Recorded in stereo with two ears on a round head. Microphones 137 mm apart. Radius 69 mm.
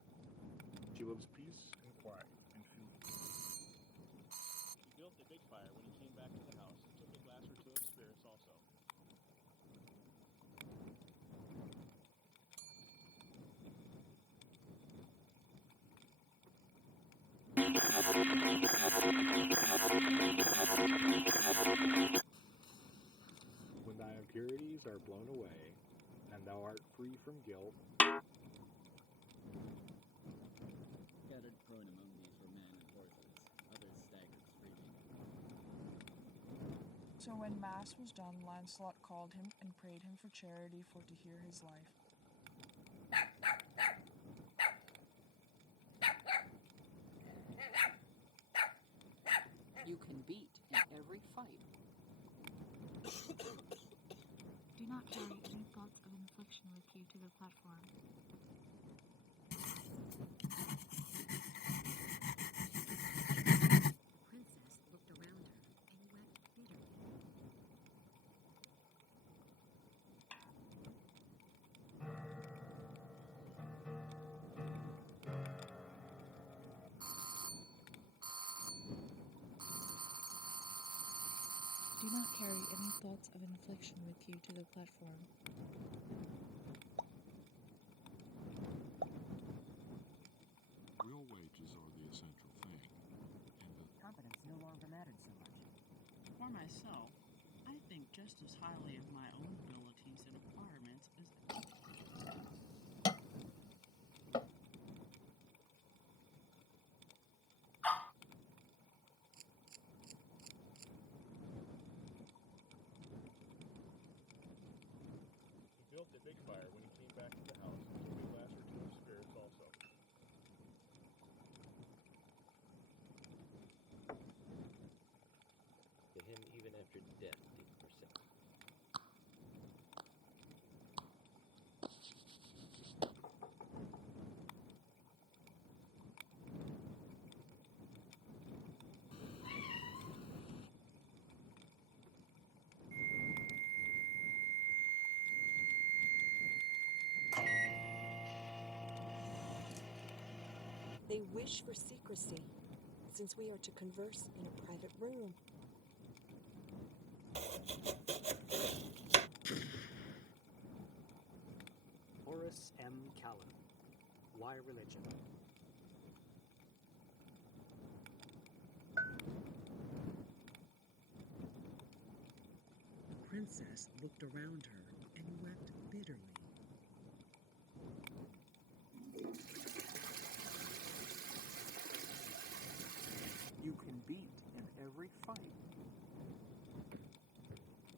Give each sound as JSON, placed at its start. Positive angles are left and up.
{"t": 0.9, "sound": "a man speaking", "side_deg": -5}
{"t": 3.0, "sound": "a doorbell", "side_deg": -50}
{"t": 4.8, "sound": "a man speaking", "side_deg": -5}
{"t": 7.8, "sound": "a dropped coin", "side_deg": 25}
{"t": 12.6, "sound": "a bell", "side_deg": -85}
{"t": 17.6, "sound": "an alarm", "side_deg": -10}
{"t": 22.3, "sound": "whispering", "side_deg": 30}
{"t": 23.9, "sound": "a man speaking", "side_deg": 10}
{"t": 28.0, "sound": "a snare drum", "side_deg": 10}
{"t": 31.3, "sound": "a man speaking", "side_deg": 40}
{"t": 37.2, "sound": "a woman speaking", "side_deg": 0}
{"t": 43.1, "sound": "a dog barking", "side_deg": 35}
{"t": 49.9, "sound": "a woman speaking", "side_deg": -35}
{"t": 53.0, "sound": "a cough", "side_deg": 40}
{"t": 54.8, "sound": "a woman speaking", "side_deg": 5}
{"t": 59.5, "sound": "writing", "side_deg": 75}
{"t": 64.1, "sound": "a woman speaking", "side_deg": -85}
{"t": 70.3, "sound": "a snare drum", "side_deg": 10}
{"t": 72.0, "sound": "a piano", "side_deg": 5}
{"t": 77.0, "sound": "a doorbell", "side_deg": -25}
{"t": 82.0, "sound": "a woman speaking", "side_deg": 40}
{"t": 87.0, "sound": "a pop", "side_deg": -80}
{"t": 91.0, "sound": "a man speaking", "side_deg": 35}
{"t": 94.0, "sound": "a man speaking", "side_deg": 15}
{"t": 96.4, "sound": "a woman speaking", "side_deg": 55}
{"t": 101.5, "sound": "a clink", "side_deg": 30}
{"t": 107.8, "sound": "a dog barking", "side_deg": 10}
{"t": 109.3, "sound": "a camera shutter", "side_deg": -65}
{"t": 115.8, "sound": "a man speaking", "side_deg": 45}
{"t": 119.8, "sound": "a piano", "side_deg": -70}
{"t": 124.1, "sound": "knocking", "side_deg": 20}
{"t": 126.2, "sound": "a man speaking", "side_deg": 55}
{"t": 128.2, "sound": "a clap", "side_deg": -35}
{"t": 133.2, "sound": "knocking", "side_deg": 55}
{"t": 139.1, "sound": "a cat meowing", "side_deg": 40}
{"t": 142.9, "sound": "a flute", "side_deg": -40}
{"t": 147.3, "sound": "a microwave", "side_deg": 0}
{"t": 151.1, "sound": "a woman speaking", "side_deg": -35}
{"t": 157.3, "sound": "chopping", "side_deg": -40}
{"t": 159.4, "sound": "an explosion", "side_deg": 65}
{"t": 162.2, "sound": "a man speaking", "side_deg": 30}
{"t": 169.0, "sound": "a bell", "side_deg": -25}
{"t": 173.1, "sound": "a woman speaking", "side_deg": -70}
{"t": 178.9, "sound": "a toilet flushing", "side_deg": -60}
{"t": 183.6, "sound": "a woman speaking", "side_deg": -20}
{"t": 186.9, "sound": "footsteps", "side_deg": -75}